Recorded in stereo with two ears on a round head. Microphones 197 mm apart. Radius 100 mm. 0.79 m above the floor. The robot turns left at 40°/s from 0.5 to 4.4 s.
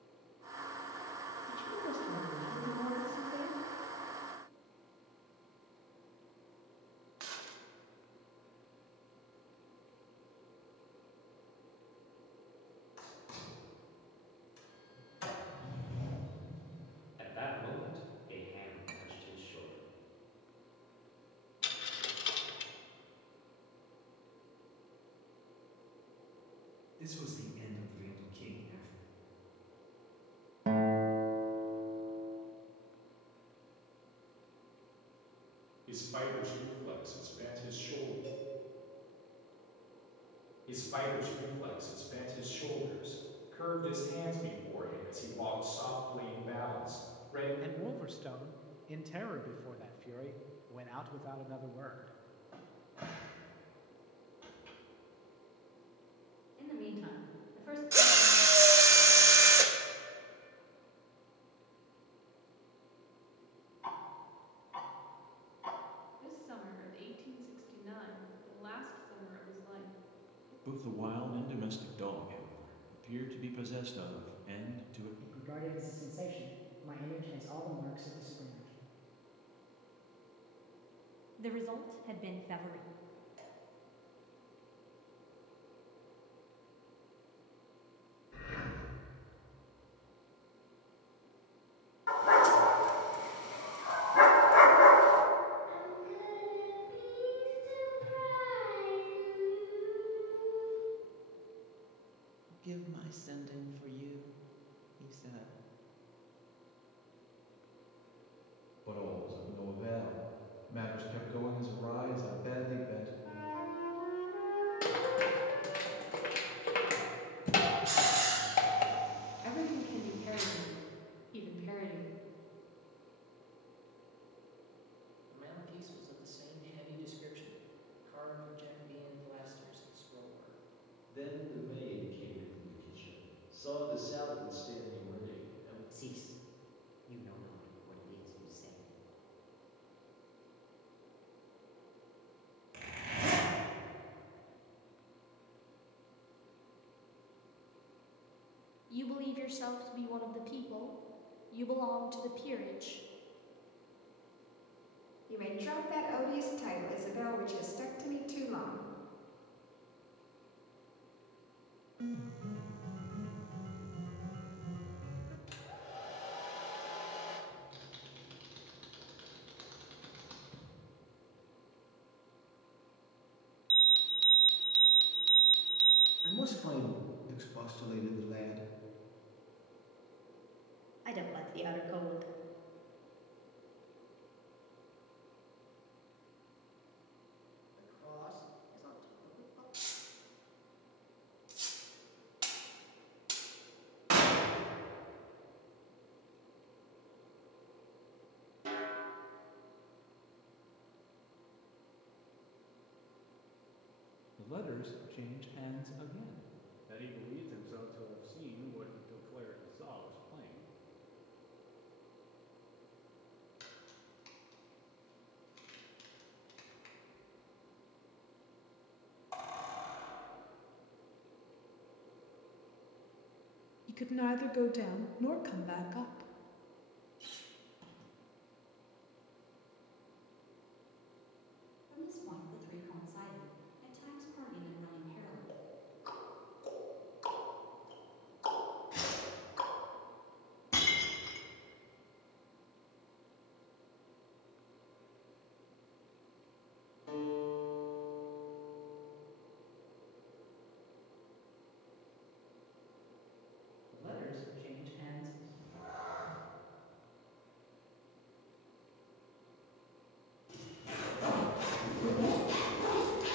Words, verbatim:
Could you just remind me more about something? At that moment, a hand touched his shoulder. This was the end of the Vandal King after all. His fighter's reflexes bent his shoulder. His fighter's reflexes bent his shoulders, curved his hands before him as he walked softly in balance, ready. And Wolverstone, in terror before that fury, went out without another word. In the meantime, the first... This summer of eighteen sixty-nine, the last summer of his life. Both the wild and domestic dog, however, appeared to be possessed of, and to... If regarded as a sensation, my image has all the marks of disagreement. The result had been Favori. Give my sending for you, he said. But all was of no avail. Matters kept going as awry as a badly bent... Everything can be parodied, even parody. The mantelpiece was of the same heavy description. Carved Jacobean pilasters and scrollwork. Then the maid came into the kitchen, saw the salad standing ready, and... Cease. You know not what it is you say. You believe yourself to be one of the people. You belong to the peerage. You may drop that odious title, Isabel, which has stuck to me too long. I must find, expostulated the lad. I don't like the outer cold. The cross is on top of the box. The letters change hands again. That he believed himself to have seen what he declared he saw was plain. He could neither go down nor come back up. From this point, the three coincided, at times parting and running parallel. Letters change hands.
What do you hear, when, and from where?
1.5 s a woman speaking: 60° left, 1.4 m; by 3.6 s 25° right, 1.4 m
7.2 s a gunshot: 75° right (ahead or behind), 0.7 m
13.0 s writing: 50° left (ahead or behind), 2.5 m
14.6 s a sliding door: 75° left (ahead or behind), 3 m
17.2 s a man speaking: 25° left (ahead or behind), 2.5 m
18.9 s a clink: 75° right (ahead or behind), 0.8 m
21.6 s a dropped coin: 60° left (ahead or behind), 0.7 m
27.0 s a man speaking: 30° right (ahead or behind), 2 m
30.7 s a guitar: 35° right (ahead or behind), 0.7 m
35.9 s a man speaking: 40° right (ahead or behind), 1.9 m
38.2 s a cowbell: 5° right (ahead or behind), 3 m
40.7 s a man speaking: 50° left (ahead or behind), 2.5 m
47.6 s a man speaking: 5° right (ahead or behind), 0.5 m
52.5 s a cupboard door: 10° right (ahead or behind), 0.8 m
56.6 s a woman speaking: 5° right (ahead or behind), 2.5 m
57.9 s a drill: 15° right (ahead or behind), 0.6 m
63.8 s ticking: 10° left (ahead or behind), 1.3 m
66.2 s a woman speaking: 5° right (ahead or behind), 1.5 m
70.7 s a man speaking: 30° right (ahead or behind), 0.7 m
75.2 s a man speaking: 15° right (ahead or behind), 0.9 m
81.4 s a woman speaking: 40° right (ahead or behind), 0.6 m
83.4 s dripping: 40° right (ahead or behind), 1.3 m
88.3 s breathing: 80° left, 1.8 m
92.1 s a dog barking: 60° left (ahead or behind), 1.5 m
95.7 s singing: 15° right (ahead or behind), 1.9 m
102.5 s a woman speaking: 35° right (ahead or behind), 0.7 m
108.8 s a man speaking: 35° left (ahead or behind), 3 m
113.2 s a flute: 60° left (ahead or behind), 1.9 m
114.8 s a rattle: 40° left (ahead or behind), 1.0 m
117.8 s a hiss: 30° right (ahead or behind), 1.5 m
119.4 s a woman speaking: 35° left (ahead or behind), 1.4 m
125.3 s a man speaking: 35° right (ahead or behind), 1.2 m
131.1 s a man speaking: 15° left (ahead or behind), 2.5 m
135.9 s a man speaking: 40° left (ahead or behind), 1.7 m
142.7 s a zipper: 40° right (ahead or behind), 1.7 m
148.9 s a woman speaking: 50° left (ahead or behind), 0.9 m
155.3 s a woman speaking: 75° left (ahead or behind), 1.9 m
162.0 s a piano: 55° right (ahead or behind), 0.9 m
165.5 s a hair dryer: 35° left (ahead or behind), 1.1 m
167.5 s typing on a keyboard: 10° right (ahead or behind), 1.1 m
173.7 s an alarm: 75° right (ahead or behind), 1.0 m
176.2 s a man speaking: 50° left (ahead or behind), 1.3 m
181.1 s a woman speaking: 35° right (ahead or behind), 1.0 m
187.8 s a man speaking: 60° left (ahead or behind), 1.2 m
189.7 s tearing paper: 25° right (ahead or behind), 1.2 m
194.1 s a gunshot: 75° right (ahead or behind), 1.2 m
198.7 s a snare drum: 35° right (ahead or behind), 1.5 m
204.4 s a man speaking: 25° left (ahead or behind), 0.6 m
206.9 s a man speaking: 10° right (ahead or behind), 0.8 m
213.6 s a crack: 50° left (ahead or behind), 1.6 m
217.1 s a squeak: 15° left (ahead or behind), 1.2 m
223.9 s a woman speaking: 40° left (ahead or behind), 0.6 m
227.2 s a squeak: 20° right (ahead or behind), 1.2 m
231.9 s a woman speaking: 30° left (ahead or behind), 2 m
235.5 s ticking: 50° left (ahead or behind), 2 m
238.9 s a whoosh: 55° left (ahead or behind), 1.3 m
240.7 s breaking glass: 15° left (ahead or behind), 1.0 m
247.1 s a guitar: 65° left (ahead or behind), 3 m
253.9 s a man speaking: 35° right (ahead or behind), 1.7 m
255.4 s a cat meowing: 25° right (ahead or behind), 3 m
260.5 s a zipper: 30° left (ahead or behind), 1.6 m